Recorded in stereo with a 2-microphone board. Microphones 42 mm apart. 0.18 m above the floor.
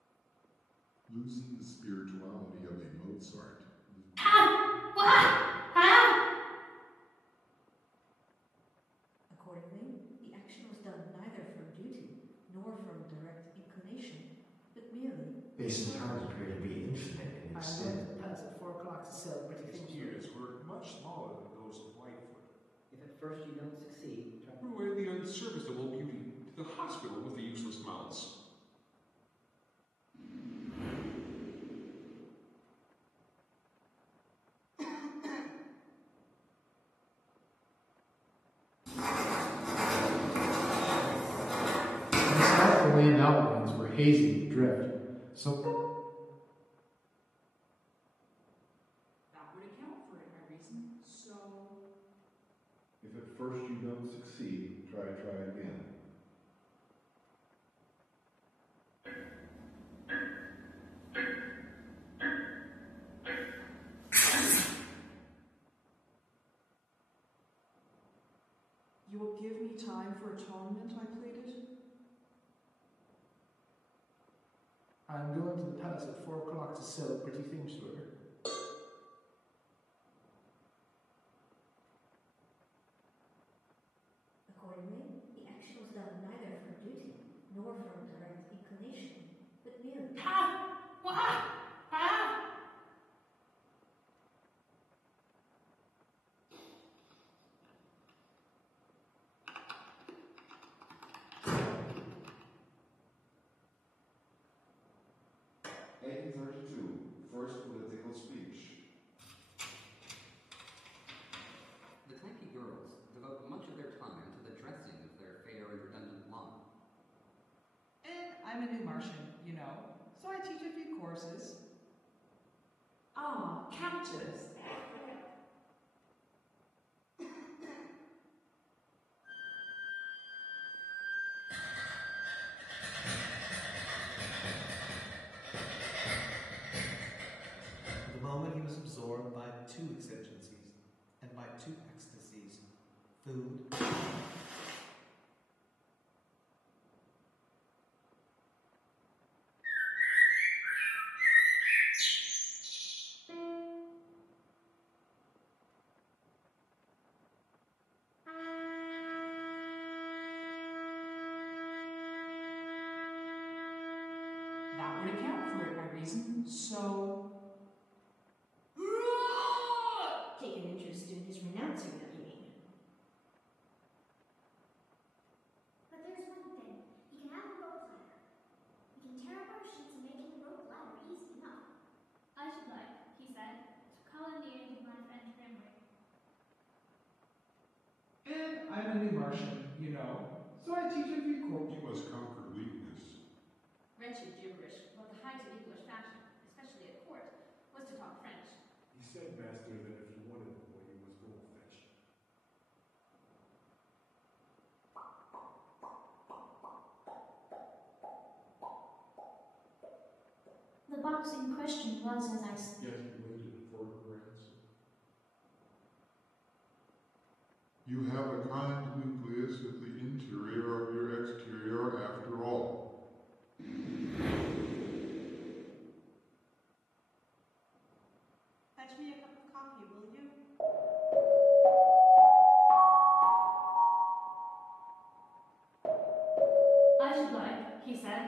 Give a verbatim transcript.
Losing the spirituality of a Mozart. Accordingly, the action was done neither from duty nor from direct inclination, but merely based on how it appeared to be infinite in extent. I pass at four o'clock to sell pretty things. His ears were much smaller than those of Whitefoot. If at first you don't succeed, try. We're the unserviceable beauty to the hospital with the useless mouths. Land outlines were hazy with drift, so that would account for it, I reason. So if at first you don't succeed, try try again. You will give me time for atonement, I pleaded. I'm going to the palace at four o'clock to sell pretty things to her. Accordingly, the action was done neither from duty nor from direct inclination, but merely. Ah! What? Ah! eighteen thirty-two, first political speech. The Clanky girls devote much of their time to the dressing of their fair and redundant lawn. And I'm a new Martian, you know, so I teach a few courses. Ah, captors. Absorbed by two exigencies, and by two ecstasies, food that would account for it, I reason. So take an interest in his renouncing that, you mean? But there's one thing. You can have a rope ladder. You can tear apart sheets and make a rope ladder easy enough. I should like, he said, to call in the aid of my friend Grimwick. And I'm a new Martian, you know, so I teach a few courses. You must conquer weakness. Wretched gibberish, but the height of English fashion, especially at court, was to talk French. He said, Master, that if you wanted the boy, you must go and fetch. The box in question was, as I said. Yes, you waited for her answer. You have a kind nucleus at the interior of your exterior after all. Fetch me a cup of coffee, will you? I should like, he said.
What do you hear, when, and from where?
1.1 s a man speaking: 20° left (ahead or behind), 1.4 m
4.2 s a scream: 5° left (ahead or behind), 2 m
9.3 s a woman speaking: 25° left (ahead or behind), 1.1 m
15.6 s a man speaking: 35° left (ahead or behind), 1.7 m
17.5 s a man speaking: 10° right (ahead or behind), 1.4 m
19.6 s a man speaking: 5° left (ahead or behind), 1.0 m
22.9 s a man speaking: 5° right (ahead or behind), 2.5 m
24.6 s a man speaking: 20° left (ahead or behind), 1.1 m
30.1 s a whoosh: centre (ahead or behind), 2.5 m
34.8 s a cough: 25° right (ahead or behind), 1.2 m
38.9 s writing: centre (ahead or behind), 1.9 m
42.3 s a man speaking: 25° left (ahead or behind), 1.4 m
45.6 s dishes clattering: 65° right (ahead or behind), 1.8 m
49.3 s a woman speaking: 60° right (ahead or behind), 2.5 m
53.0 s a man speaking: 60° right (ahead or behind), 2.5 m
59.0 s ticking: 40° right (ahead or behind), 2.5 m
64.1 s tearing paper: 65° left (ahead or behind), 0.8 m
69.1 s a woman speaking: 25° right (ahead or behind), 1.1 m
75.1 s a man speaking: 5° right (ahead or behind), 1.0 m
78.5 s a cowbell: 30° left (ahead or behind), 1.3 m
84.5 s a woman speaking: 60° left (ahead or behind), 2.5 m
90.2 s a scream: 25° right (ahead or behind), 1.2 m
96.5 s typing on a keyboard: 40° right (ahead or behind), 0.6 m
101.4 s a door slam: 45° left (ahead or behind), 1.4 m
106.0 s a man speaking: 10° right (ahead or behind), 3 m
109.2 s a squeak: 15° right (ahead or behind), 0.6 m
112.0 s a man speaking: 30° right (ahead or behind), 1.1 m
118.0 s a woman speaking: 5° right (ahead or behind), 1.0 m
123.2 s a woman speaking: 15° left (ahead or behind), 2.5 m
124.6 s a squeak: 70° left (ahead or behind), 0.8 m
127.2 s a cough: 10° right (ahead or behind), 1.8 m
129.2 s a flute: 15° right (ahead or behind), 2.5 m
131.5 s breathing: 35° right (ahead or behind), 2.5 m
138.1 s a man speaking: 10° left (ahead or behind), 1.2 m
143.7 s a splash: 35° right (ahead or behind), 1.2 m
149.6 s a bird: 20° right (ahead or behind), 1.8 m
153.3 s a piano: 50° right (ahead or behind), 2 m
158.3 s a trumpet: 20° left (ahead or behind), 0.5 m
164.7 s a woman speaking: 5° left (ahead or behind), 1.4 m
168.8 s a shout: 40° right (ahead or behind), 2 m
170.4 s a woman speaking: 5° right (ahead or behind), 1.3 m
175.9 s a woman speaking: 50° left (ahead or behind), 2.0 m
182.4 s a woman speaking: 60° right (ahead or behind), 2.5 m
188.2 s a woman speaking: 45° right (ahead or behind), 1.3 m
191.7 s a man speaking: 10° right (ahead or behind), 2 m
194.0 s a woman speaking: 25° left (ahead or behind), 1.7 m
198.9 s a man speaking: 60° right (ahead or behind), 3 m
204.9 s a pop: 70° left (ahead or behind), 3 m
210.9 s a woman speaking: 15° left (ahead or behind), 1.3 m
212.8 s a man speaking: 60° left (ahead or behind), 2.5 m
217.9 s a man speaking: 5° right (ahead or behind), 1.1 m
223.6 s a whoosh: 15° left (ahead or behind), 1.0 m
228.8 s a woman speaking: 25° right (ahead or behind), 1.2 m
230.6 s an alarm: 60° right (ahead or behind), 2 m
237.0 s a woman speaking: centre (ahead or behind), 1.7 m